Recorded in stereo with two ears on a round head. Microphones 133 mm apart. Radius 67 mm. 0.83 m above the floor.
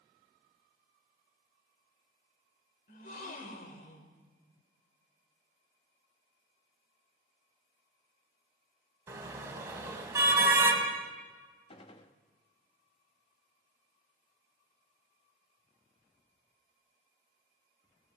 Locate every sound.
2.9 s a gasp: 55° left (ahead or behind), 1.9 m
9.1 s a car horn: 15° right (ahead or behind), 2.5 m
11.7 s a gunshot: 35° left (ahead or behind), 0.9 m